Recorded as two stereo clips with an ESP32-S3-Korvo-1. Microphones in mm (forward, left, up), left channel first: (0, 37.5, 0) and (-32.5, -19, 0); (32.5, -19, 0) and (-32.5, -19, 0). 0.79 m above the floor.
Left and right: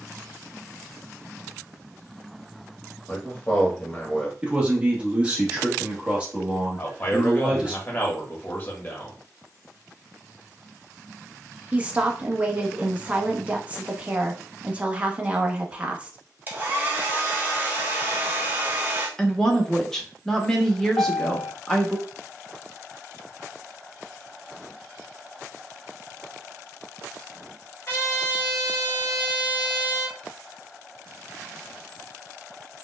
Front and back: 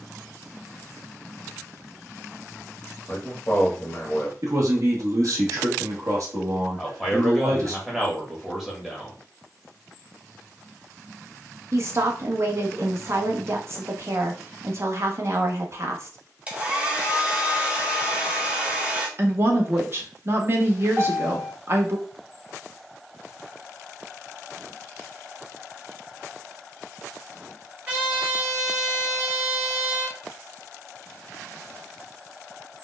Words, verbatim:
Like a fault in that whip. It was indeed Lucy tripping across the lawn. I'll fire a gun in half an hour before sundown. He stopped and waited in the silent depths of the pear until half an hour had passed. And one of which, not many years ago, I...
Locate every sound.
3.1 s a man speaking: 10° left, 0.9 m
4.4 s a man speaking: 170° left, 0.9 m
6.8 s a man speaking: 100° left, 1.1 m
11.7 s a woman speaking: straight behind, 0.7 m
16.5 s a hair dryer: 130° right, 0.7 m
19.2 s a woman speaking: 140° left, 0.8 m
21.0 s a piano: 150° left, 2 m
27.9 s a trumpet: 120° left, 1.8 m